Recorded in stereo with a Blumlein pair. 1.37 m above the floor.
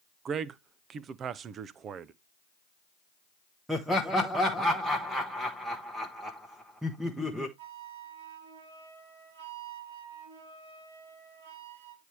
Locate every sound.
0.2 s a man speaking: 25° right, 0.6 m
3.7 s laughter: 5° right, 1.0 m
7.6 s a flute: 55° right, 2.0 m